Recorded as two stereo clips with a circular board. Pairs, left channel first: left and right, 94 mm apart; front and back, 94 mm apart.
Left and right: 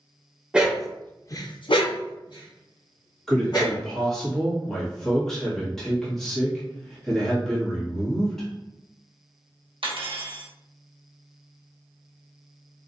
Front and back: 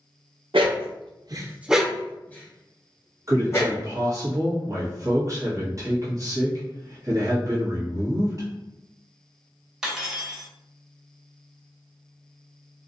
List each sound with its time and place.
0.5 s a dog barking: 170° right, 0.8 m; by 3.8 s 55° left, 2 m
3.3 s a man speaking: 170° left, 1.3 m
9.8 s cutlery clinking: 95° right, 0.9 m